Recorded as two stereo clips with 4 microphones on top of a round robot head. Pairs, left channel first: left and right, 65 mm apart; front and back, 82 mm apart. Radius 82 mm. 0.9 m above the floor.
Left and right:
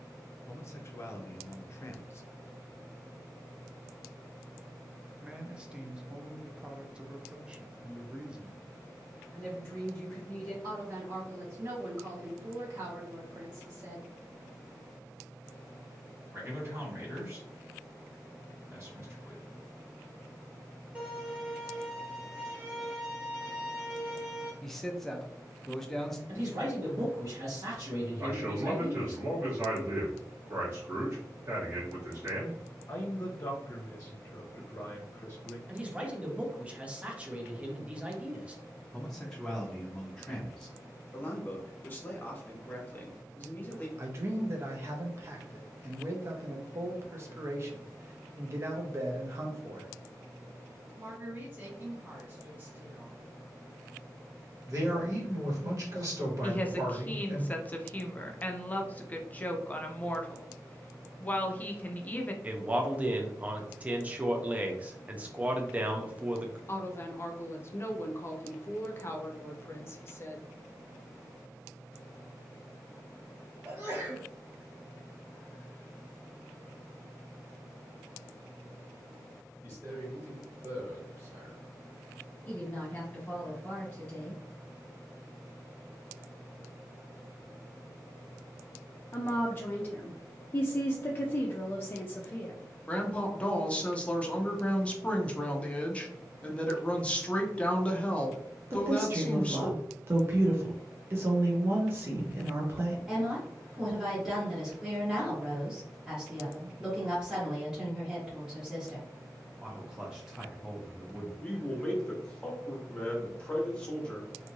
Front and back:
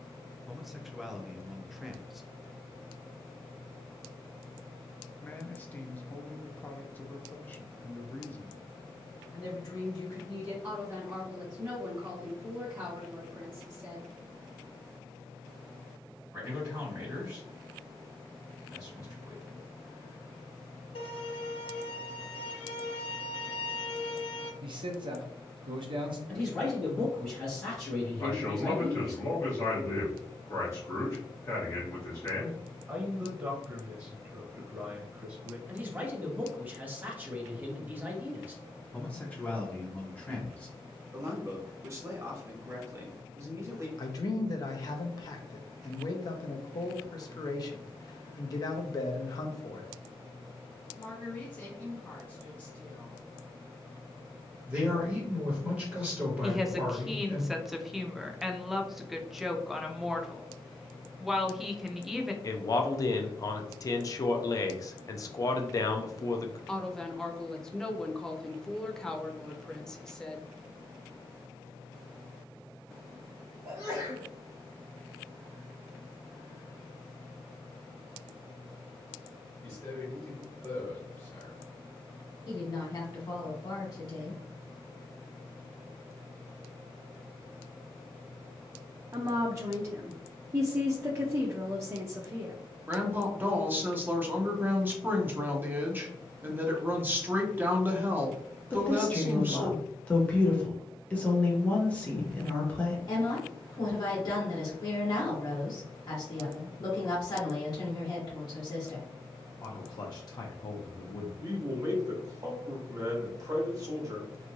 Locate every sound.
0.5 s a man speaking: 90° left, 0.7 m
5.2 s a man speaking: 35° right, 0.6 m
9.3 s a woman speaking: 20° left, 1.1 m
10.6 s a woman speaking: 120° right, 1.7 m
16.3 s a man speaking: 130° right, 1.8 m
20.9 s a violin: 15° right, 0.8 m
24.6 s a man speaking: 175° left, 0.6 m
26.3 s a man speaking: 85° right, 1.3 m
28.2 s a man speaking: 45° right, 1.2 m
32.9 s a man speaking: 115° left, 0.8 m
35.7 s a man speaking: 140° right, 0.9 m
38.9 s a man speaking: 25° left, 0.8 m
41.1 s a man speaking: 140° left, 1.2 m
44.0 s a man speaking: 40° right, 0.6 m
51.0 s a woman speaking: 55° right, 1.0 m
54.7 s a man speaking: 115° right, 1.6 m
56.4 s a woman speaking: 95° left, 0.6 m
62.4 s a man speaking: 30° right, 0.5 m
66.7 s a woman speaking: 80° left, 0.7 m
73.7 s a sneeze: 135° right, 1.9 m
79.6 s a man speaking: 60° right, 1.8 m
82.5 s a woman speaking: 20° left, 1.3 m
89.1 s a woman speaking: 135° left, 0.6 m
92.9 s a woman speaking: 140° left, 0.7 m
98.7 s a woman speaking: 65° right, 0.7 m
103.1 s a woman speaking: 15° right, 1.3 m
109.6 s a man speaking: 15° right, 0.5 m
111.4 s a man speaking: 160° left, 1.3 m